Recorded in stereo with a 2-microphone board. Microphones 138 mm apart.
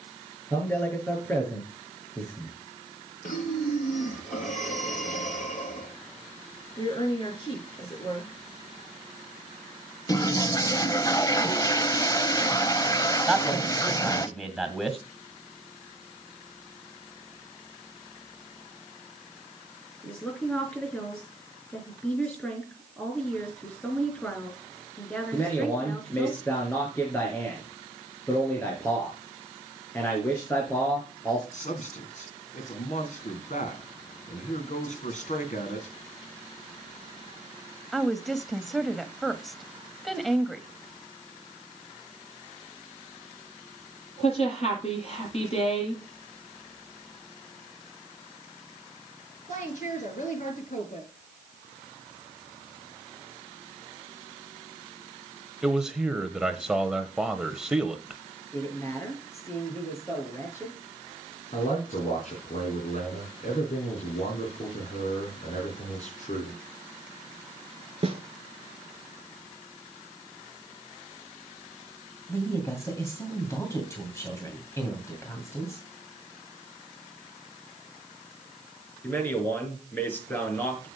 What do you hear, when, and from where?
0.5 s a man speaking: 15° left (ahead or behind), 5.5 m
3.2 s breathing: 70° left (ahead or behind), 3 m
6.8 s a woman speaking: 35° left (ahead or behind), 4.5 m
10.1 s a toilet flushing: 25° left (ahead or behind), 0.6 m
13.3 s a man speaking: centre (ahead or behind), 1.8 m
20.0 s a woman speaking: 10° left (ahead or behind), 5 m
25.3 s a man speaking: 15° left (ahead or behind), 3.5 m
31.5 s a man speaking: 65° left (ahead or behind), 2.5 m
37.9 s a woman speaking: centre (ahead or behind), 1.1 m
44.2 s a woman speaking: 50° left (ahead or behind), 6 m
49.5 s a woman speaking: 60° left (ahead or behind), 5.5 m
55.6 s a man speaking: 5° right (ahead or behind), 1.0 m
58.5 s a woman speaking: 20° left (ahead or behind), 4.5 m
61.5 s a man speaking: 60° left (ahead or behind), 3.5 m
68.0 s a snare drum: 45° right (ahead or behind), 1.5 m
72.3 s a woman speaking: 20° left (ahead or behind), 2 m
79.0 s a man speaking: 15° left (ahead or behind), 5 m